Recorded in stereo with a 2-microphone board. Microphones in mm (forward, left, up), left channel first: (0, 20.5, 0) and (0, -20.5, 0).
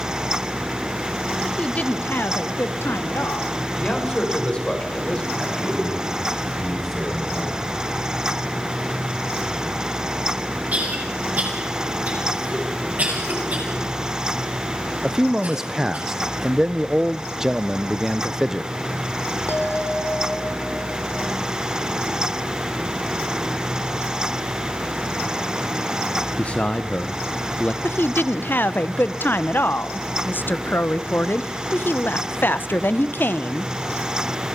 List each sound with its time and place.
1.4 s a woman speaking: 20° left (ahead or behind), 1.4 m; by 3.6 s 80° left, 2.5 m
3.7 s a man speaking: 20° left (ahead or behind), 6 m
5.4 s a man speaking: centre (ahead or behind), 9.5 m
10.7 s a cough: 40° right (ahead or behind), 9 m
15.0 s a man speaking: 15° right (ahead or behind), 0.6 m
19.5 s a bell: 65° left (ahead or behind), 3 m
26.4 s a man speaking: 30° left (ahead or behind), 0.8 m
27.8 s a woman speaking: 50° left (ahead or behind), 0.8 m